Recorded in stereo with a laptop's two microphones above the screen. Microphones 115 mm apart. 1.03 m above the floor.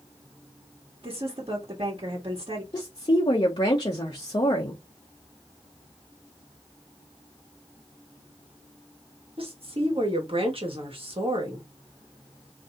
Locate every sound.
1.0 s a woman speaking: 50° right (ahead or behind), 1.8 m
2.7 s a woman speaking: 40° left (ahead or behind), 0.8 m
9.4 s a woman speaking: 55° right (ahead or behind), 1.8 m